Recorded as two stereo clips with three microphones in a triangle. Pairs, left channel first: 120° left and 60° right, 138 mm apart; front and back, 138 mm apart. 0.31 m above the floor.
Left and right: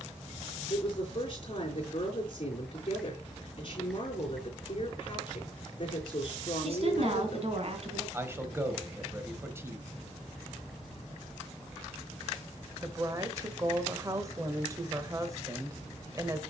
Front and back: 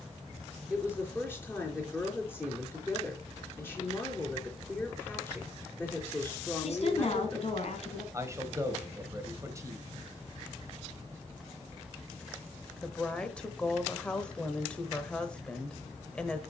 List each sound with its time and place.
0.7 s a woman speaking: 70° left, 4 m
6.6 s a woman speaking: 25° right, 2.5 m
8.1 s a man speaking: 125° right, 1.3 m
12.8 s a woman speaking: 70° right, 1.0 m